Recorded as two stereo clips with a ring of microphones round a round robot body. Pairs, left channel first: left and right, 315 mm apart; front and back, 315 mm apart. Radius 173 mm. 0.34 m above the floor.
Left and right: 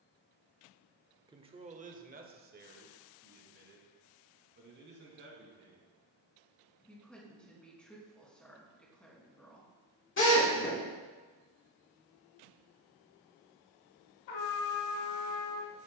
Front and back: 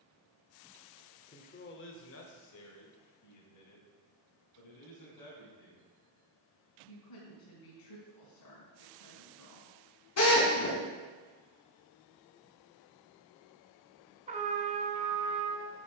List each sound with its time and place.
1.3 s a man speaking: 35° right, 0.9 m
6.9 s a woman speaking: 5° left, 3.5 m
10.2 s a drill: 40° left, 3 m
14.3 s a trumpet: 110° left, 1.0 m